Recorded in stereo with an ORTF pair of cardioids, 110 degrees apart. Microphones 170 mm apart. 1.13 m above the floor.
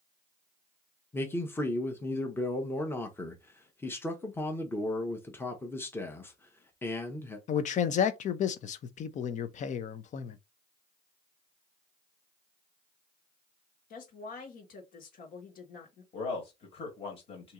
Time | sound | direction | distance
1.1 | a man speaking | 15° left | 0.9 m
7.5 | a man speaking | 45° left | 0.7 m
13.9 | a woman speaking | 65° left | 1.7 m
16.1 | a man speaking | 40° left | 1.6 m